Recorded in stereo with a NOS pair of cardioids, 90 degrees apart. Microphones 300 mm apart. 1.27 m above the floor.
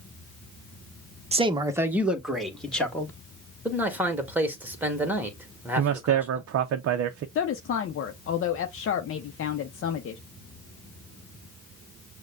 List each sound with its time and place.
1.3 s a man speaking: 20° right, 0.7 m; by 3.1 s 5° left, 2 m
3.6 s a man speaking: 5° right, 1.5 m
5.8 s a man speaking: 55° right, 0.5 m
7.3 s a woman speaking: 45° left, 0.6 m